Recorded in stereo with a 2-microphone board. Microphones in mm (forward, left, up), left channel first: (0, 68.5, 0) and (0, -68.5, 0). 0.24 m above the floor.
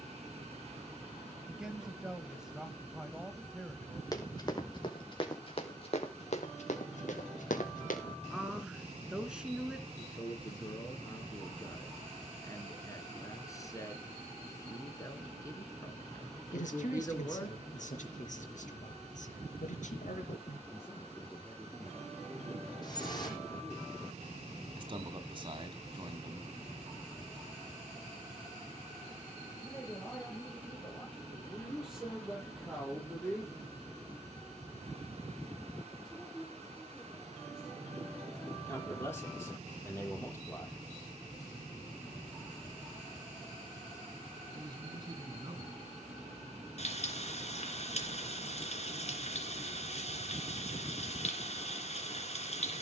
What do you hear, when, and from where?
1.5 s a man speaking: 5° right (ahead or behind), 1.2 m
4.1 s running footsteps: 30° left (ahead or behind), 4 m; by 8.0 s 75° left (ahead or behind), 3.5 m
8.3 s a woman speaking: 5° right (ahead or behind), 2 m
10.0 s a man speaking: 25° left (ahead or behind), 3 m
16.5 s a man speaking: 65° left (ahead or behind), 4 m
20.7 s a man speaking: centre (ahead or behind), 7 m
22.8 s dripping: 30° left (ahead or behind), 5.5 m
24.8 s a man speaking: 40° right (ahead or behind), 1.6 m
29.6 s a man speaking: 10° left (ahead or behind), 6 m
31.3 s a man speaking: 5° right (ahead or behind), 8 m
36.0 s a woman speaking: centre (ahead or behind), 9 m
38.7 s a man speaking: 15° left (ahead or behind), 8.5 m
44.5 s a man speaking: 35° right (ahead or behind), 2.5 m
46.8 s frying: 55° left (ahead or behind), 2.5 m